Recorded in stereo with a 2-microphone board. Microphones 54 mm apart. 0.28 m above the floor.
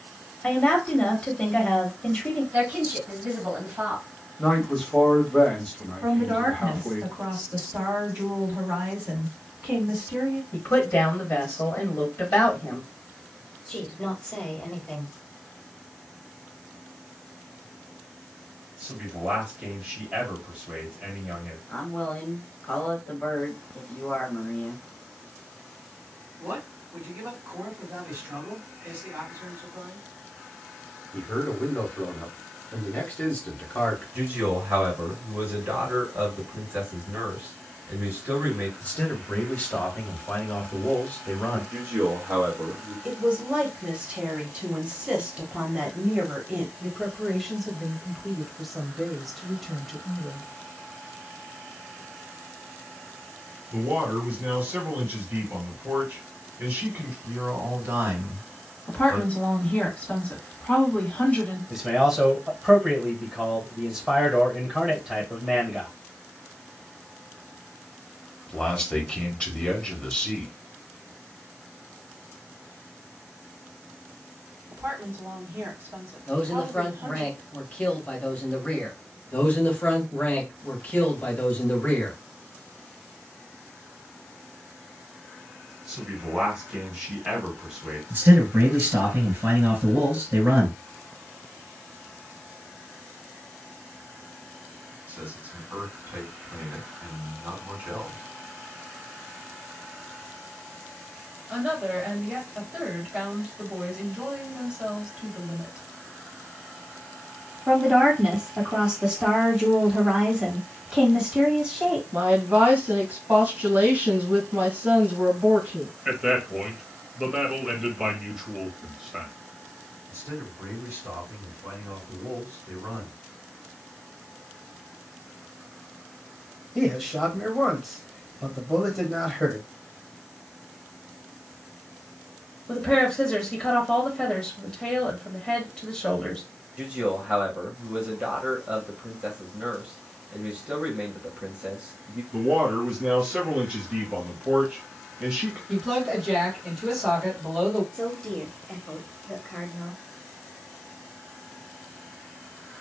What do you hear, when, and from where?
0.4 s a woman speaking: 20° left (ahead or behind), 1.1 m
2.5 s a woman speaking: 35° right (ahead or behind), 1.9 m
4.4 s a man speaking: 10° left (ahead or behind), 1.2 m
6.0 s a woman speaking: 40° right (ahead or behind), 1.8 m
10.5 s a woman speaking: 40° left (ahead or behind), 1.1 m
13.7 s a woman speaking: 20° left (ahead or behind), 1.0 m
18.8 s a man speaking: 20° right (ahead or behind), 1.5 m
21.7 s a man speaking: 20° left (ahead or behind), 1.2 m
26.4 s a man speaking: 50° right (ahead or behind), 2 m
31.1 s a man speaking: 30° left (ahead or behind), 1.1 m
34.1 s a man speaking: 45° right (ahead or behind), 2.5 m
38.8 s a man speaking: 35° left (ahead or behind), 1.1 m
41.7 s a man speaking: 50° right (ahead or behind), 1.6 m
43.0 s a woman speaking: 25° right (ahead or behind), 1.1 m
46.8 s a woman speaking: centre (ahead or behind), 0.9 m
53.7 s a man speaking: 40° right (ahead or behind), 2 m
57.2 s a man speaking: 50° right (ahead or behind), 2.5 m
58.9 s a woman speaking: 30° left (ahead or behind), 1.4 m
61.7 s a man speaking: 15° right (ahead or behind), 1.1 m
68.5 s a man speaking: 20° left (ahead or behind), 1.0 m
74.7 s a woman speaking: 55° right (ahead or behind), 1.7 m
76.3 s a man speaking: 25° left (ahead or behind), 1.0 m
79.3 s a man speaking: 30° left (ahead or behind), 1.1 m
85.9 s a man speaking: 15° right (ahead or behind), 1.7 m
88.1 s a man speaking: 40° right (ahead or behind), 2.5 m
95.1 s a man speaking: 40° right (ahead or behind), 1.9 m
101.5 s a woman speaking: 25° right (ahead or behind), 1.5 m
107.7 s a woman speaking: 20° right (ahead or behind), 1.6 m
112.1 s a woman speaking: 40° right (ahead or behind), 1.4 m
116.0 s a man speaking: 10° right (ahead or behind), 0.9 m
120.1 s a man speaking: 55° right (ahead or behind), 1.9 m
126.8 s a man speaking: centre (ahead or behind), 1.0 m
132.7 s a woman speaking: 15° left (ahead or behind), 1.1 m
136.8 s a man speaking: 25° right (ahead or behind), 1.0 m
142.3 s a man speaking: 25° right (ahead or behind), 1.1 m
145.7 s a woman speaking: 5° right (ahead or behind), 1.4 m
147.9 s a woman speaking: 20° left (ahead or behind), 0.9 m